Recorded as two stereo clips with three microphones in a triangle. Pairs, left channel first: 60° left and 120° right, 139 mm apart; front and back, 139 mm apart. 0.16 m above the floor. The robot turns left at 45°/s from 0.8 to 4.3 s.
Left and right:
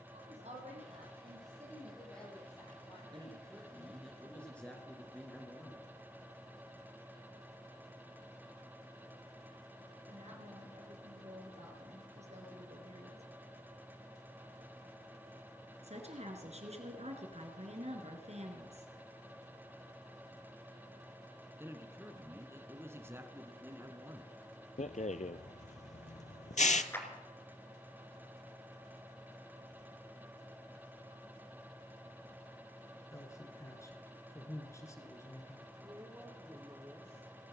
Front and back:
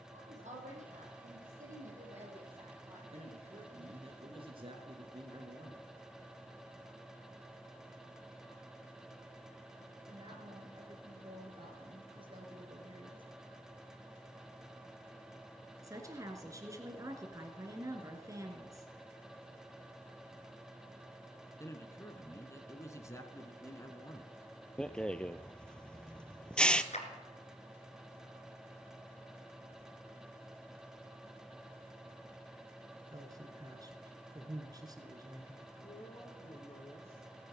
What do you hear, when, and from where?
0.1 s a woman speaking: 155° right, 4.5 m; by 3.0 s 105° left, 4.5 m
3.1 s a man speaking: 165° right, 2.5 m; by 5.8 s 140° left, 2.5 m
10.1 s a woman speaking: 140° right, 3 m
15.8 s a woman speaking: 120° right, 2 m
21.6 s a man speaking: 55° right, 1.3 m
24.8 s a rattle: 85° left, 0.6 m
26.9 s a clap: 10° right, 2 m
33.1 s a man speaking: 125° left, 1.7 m
35.8 s a woman speaking: 45° right, 4.5 m